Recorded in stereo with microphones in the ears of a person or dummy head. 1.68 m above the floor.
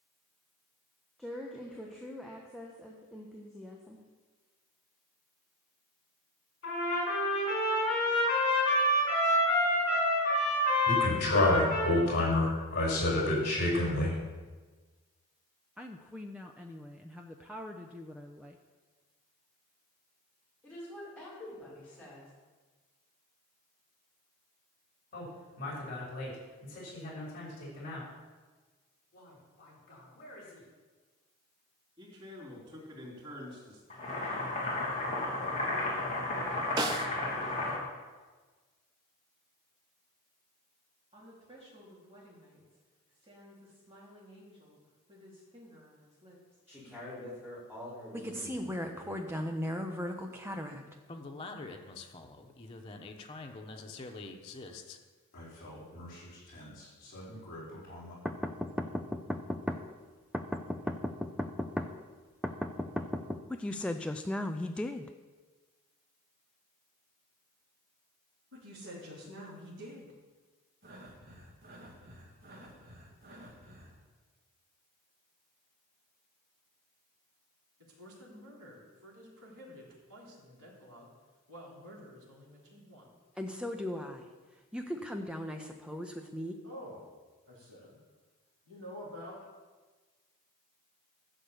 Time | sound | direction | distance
1.2 | a woman speaking | centre (ahead or behind) | 1.3 m
6.6 | a trumpet | 60° left (ahead or behind) | 4.5 m
10.9 | a man speaking | 50° left (ahead or behind) | 6 m
15.8 | a woman speaking | 5° right (ahead or behind) | 0.7 m
20.6 | a woman speaking | 5° left (ahead or behind) | 6 m
25.1 | a man speaking | 45° left (ahead or behind) | 6 m
29.1 | a man speaking | 40° left (ahead or behind) | 6 m
32.0 | a man speaking | 25° right (ahead or behind) | 3.5 m
33.9 | boiling | 35° left (ahead or behind) | 3 m
36.8 | a snare drum | 20° right (ahead or behind) | 0.7 m
41.1 | a woman speaking | 25° right (ahead or behind) | 4 m
46.7 | a man speaking | 5° left (ahead or behind) | 5.5 m
48.1 | a woman speaking | 10° right (ahead or behind) | 1.3 m
51.1 | a man speaking | 25° left (ahead or behind) | 1.2 m
55.3 | a man speaking | 40° left (ahead or behind) | 5 m
58.2 | knocking | 10° right (ahead or behind) | 0.6 m
63.5 | a woman speaking | 5° left (ahead or behind) | 0.5 m
68.5 | a woman speaking | 70° right (ahead or behind) | 3 m
70.8 | breathing | 45° right (ahead or behind) | 2 m
77.8 | a woman speaking | 80° right | 3.5 m
83.4 | a woman speaking | 5° right (ahead or behind) | 1.1 m
86.6 | a man speaking | 75° right (ahead or behind) | 4 m